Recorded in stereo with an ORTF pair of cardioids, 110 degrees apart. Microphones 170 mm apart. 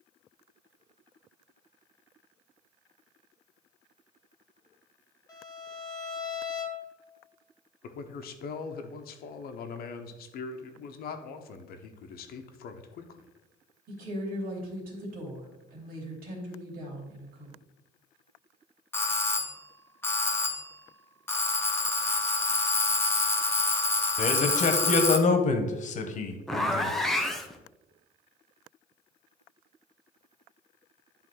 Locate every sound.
5.3 s a violin: 20° left, 1.6 m
7.8 s a man speaking: 65° left, 1.1 m
13.9 s a woman speaking: 55° right, 2.5 m
18.9 s a doorbell: 15° left, 1.0 m
24.2 s a man speaking: 45° left, 1.3 m
26.5 s a zipper: straight ahead, 0.8 m